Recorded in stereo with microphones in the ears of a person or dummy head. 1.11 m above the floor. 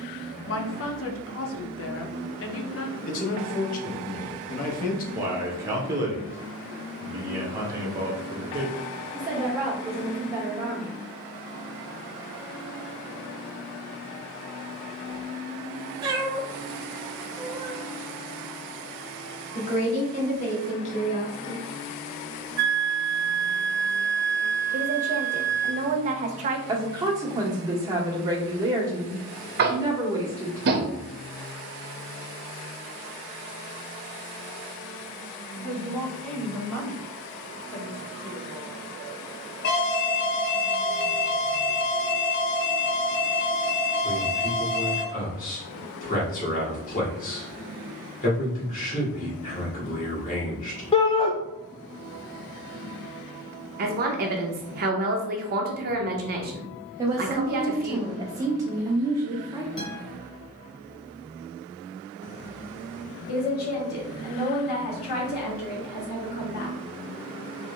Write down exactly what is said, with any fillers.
My funds are deposited there, and you can... It's an unfortunate, and I think why I've calculated. Began hunting about for the pig. You said that Ralph was in the Confederate Army. Degrading and debasing curiosity. It is enchanted, and no one that has tried... As a consequence of this habit of regularity, I never wasted time. Because you won't pay me the money. When people like us, threats are out of place. Everything should be amicably arranged. As one evidence how Wellesley haunted her imagination, there was I copy out a few that seemed to me unusually frightening. It is enchanted, and no one that has tried to enter it has ever come back.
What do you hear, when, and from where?
0.5 s a woman speaking: 70° left (ahead or behind), 0.8 m
3.1 s a man speaking: 45° left (ahead or behind), 0.8 m
5.2 s a man speaking: 20° right (ahead or behind), 0.8 m
9.1 s a woman speaking: 15° right (ahead or behind), 1.1 m
16.0 s a cat meowing: 20° right (ahead or behind), 0.6 m
19.6 s a woman speaking: 40° left (ahead or behind), 1.4 m
22.6 s a flute: 55° right (ahead or behind), 0.8 m
24.7 s a woman speaking: 35° right (ahead or behind), 0.5 m
26.7 s a woman speaking: 20° right (ahead or behind), 1.0 m
29.6 s tapping: 55° right (ahead or behind), 0.7 m
35.6 s a woman speaking: 10° left (ahead or behind), 1.2 m
39.6 s an alarm: 60° left (ahead or behind), 0.7 m
44.0 s a man speaking: 45° left (ahead or behind), 2.0 m
50.9 s a shout: 25° left (ahead or behind), 0.6 m
53.8 s a woman speaking: 50° right (ahead or behind), 0.8 m
57.0 s a woman speaking: 20° right (ahead or behind), 0.8 m
59.8 s a guitar: 25° left (ahead or behind), 1.5 m
63.3 s a woman speaking: 50° left (ahead or behind), 1.8 m